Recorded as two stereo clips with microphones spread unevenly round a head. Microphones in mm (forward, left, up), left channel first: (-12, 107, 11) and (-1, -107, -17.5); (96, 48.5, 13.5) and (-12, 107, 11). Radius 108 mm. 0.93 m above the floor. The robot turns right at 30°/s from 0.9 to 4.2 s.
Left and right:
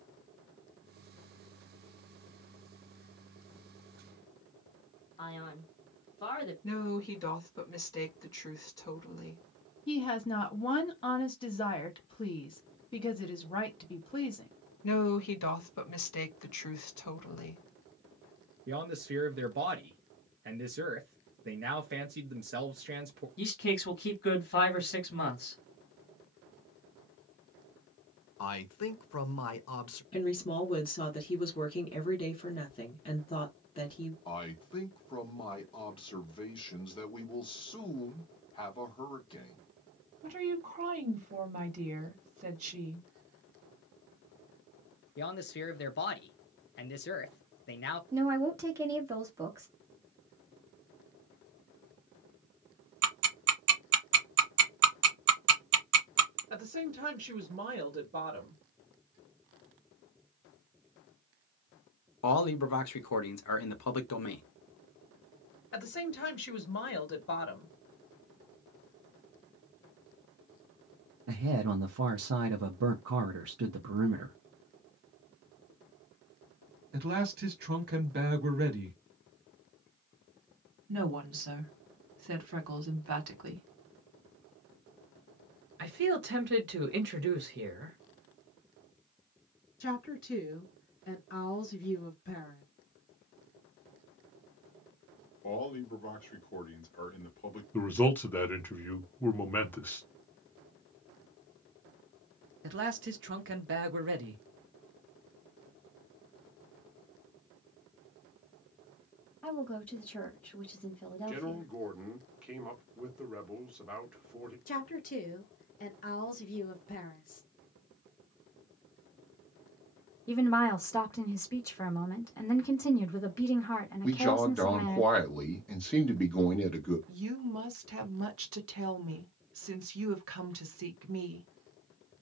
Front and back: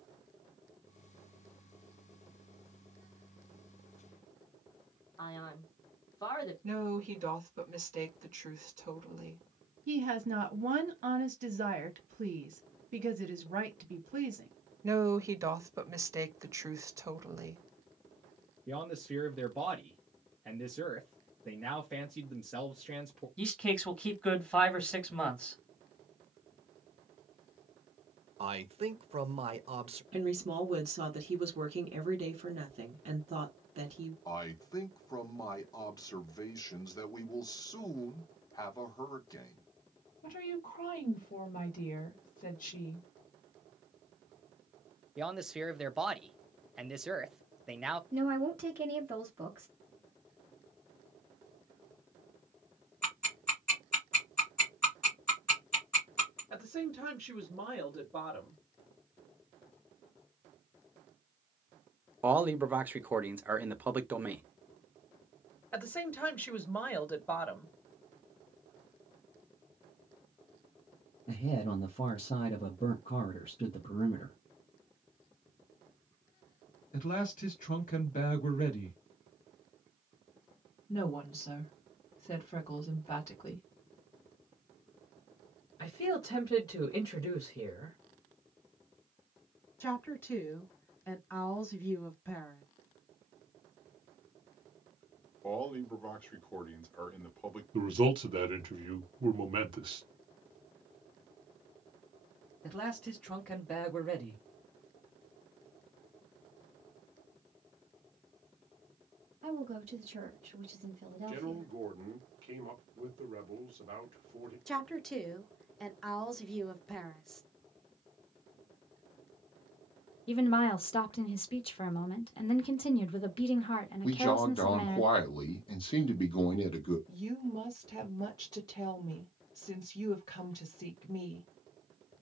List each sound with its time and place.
5.2 s a man speaking: 20° left, 1.0 m
6.6 s a woman speaking: 170° left, 1.3 m
9.9 s a woman speaking: 165° left, 1.0 m
14.8 s a woman speaking: 85° left, 0.7 m
18.7 s a man speaking: 115° right, 0.7 m
23.4 s a man speaking: 55° left, 1.3 m
28.4 s a man speaking: 115° left, 0.6 m
30.1 s a woman speaking: 160° left, 1.3 m
34.2 s a man speaking: 25° left, 0.8 m
40.2 s a woman speaking: 30° right, 1.1 m
45.2 s a man speaking: 70° left, 0.5 m
48.1 s a woman speaking: 145° right, 1.0 m
53.0 s ticking: 110° right, 1.6 m
56.5 s a woman speaking: 125° right, 1.2 m
62.2 s a man speaking: 75° left, 0.7 m
65.7 s a woman speaking: 50° left, 1.0 m
71.3 s a man speaking: 85° right, 0.6 m
76.9 s a man speaking: 45° right, 1.1 m
80.9 s a woman speaking: 105° right, 1.3 m
85.8 s a man speaking: 90° right, 1.0 m
89.8 s a woman speaking: 45° left, 1.2 m
95.4 s a man speaking: 45° left, 1.1 m
97.7 s a man speaking: straight behind, 0.6 m
102.6 s a man speaking: 110° right, 0.8 m
109.4 s a woman speaking: straight behind, 1.3 m
111.3 s a man speaking: 165° right, 1.0 m
114.7 s a woman speaking: 60° left, 0.8 m
120.3 s a woman speaking: 15° left, 0.8 m
124.0 s a man speaking: straight ahead, 0.8 m
127.1 s a woman speaking: 100° right, 0.9 m